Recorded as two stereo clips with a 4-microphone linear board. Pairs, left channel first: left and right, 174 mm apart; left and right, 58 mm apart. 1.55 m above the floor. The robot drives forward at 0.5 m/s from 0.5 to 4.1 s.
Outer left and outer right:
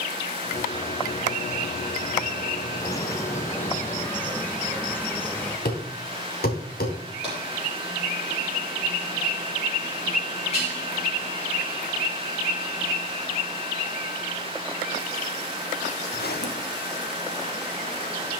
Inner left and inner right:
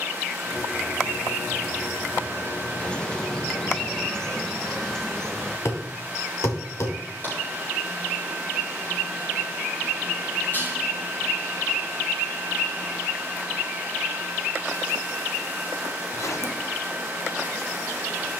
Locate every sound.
2.8 s a bird: 20° left (ahead or behind), 0.7 m; by 5.5 s 10° left (ahead or behind), 1.2 m
5.7 s a thud: 65° left (ahead or behind), 3 m
7.2 s tapping: 35° left (ahead or behind), 7 m
10.5 s dishes clattering: 35° left (ahead or behind), 6.5 m
16.1 s a zipper: 65° left (ahead or behind), 1.0 m